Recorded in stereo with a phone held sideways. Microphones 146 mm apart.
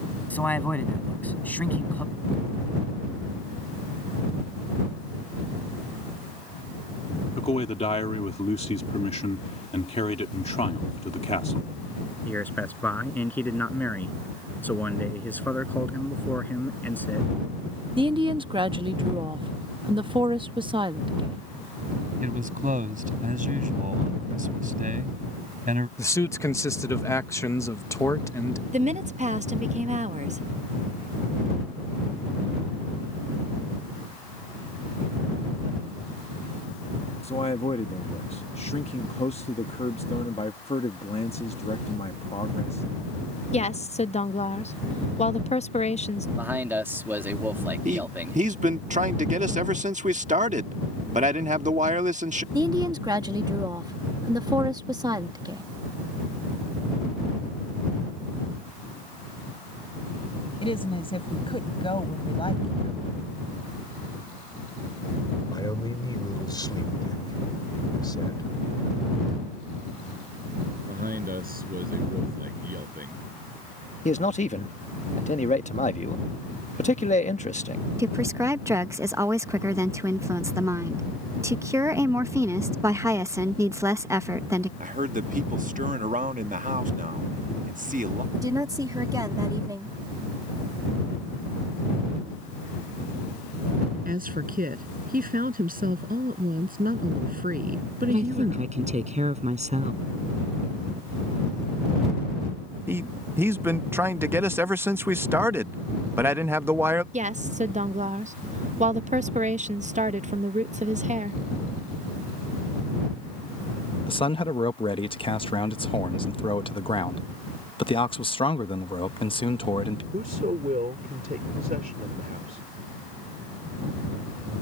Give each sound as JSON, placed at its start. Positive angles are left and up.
{"t": 0.3, "sound": "a man speaking", "side_deg": 10}
{"t": 7.4, "sound": "a man speaking", "side_deg": 45}
{"t": 12.2, "sound": "a man speaking", "side_deg": 10}
{"t": 18.0, "sound": "a woman speaking", "side_deg": -35}
{"t": 22.2, "sound": "a man speaking", "side_deg": -65}
{"t": 26.0, "sound": "a man speaking", "side_deg": 20}
{"t": 28.7, "sound": "a woman speaking", "side_deg": -55}
{"t": 37.2, "sound": "a man speaking", "side_deg": 45}
{"t": 43.5, "sound": "a woman speaking", "side_deg": 50}
{"t": 46.4, "sound": "a man speaking", "side_deg": -15}
{"t": 47.9, "sound": "a man speaking", "side_deg": -55}
{"t": 52.5, "sound": "a woman speaking", "side_deg": -30}
{"t": 60.6, "sound": "a woman speaking", "side_deg": 40}
{"t": 65.5, "sound": "a man speaking", "side_deg": 30}
{"t": 70.9, "sound": "a man speaking", "side_deg": -85}
{"t": 74.0, "sound": "a man speaking", "side_deg": 55}
{"t": 78.0, "sound": "a woman speaking", "side_deg": -20}
{"t": 84.8, "sound": "a man speaking", "side_deg": -65}
{"t": 88.3, "sound": "a woman speaking", "side_deg": -25}
{"t": 94.0, "sound": "a woman speaking", "side_deg": -75}
{"t": 98.1, "sound": "a woman speaking", "side_deg": -50}
{"t": 102.9, "sound": "a man speaking", "side_deg": -15}
{"t": 107.1, "sound": "a woman speaking", "side_deg": -55}
{"t": 114.1, "sound": "a man speaking", "side_deg": 35}
{"t": 120.1, "sound": "a man speaking", "side_deg": -75}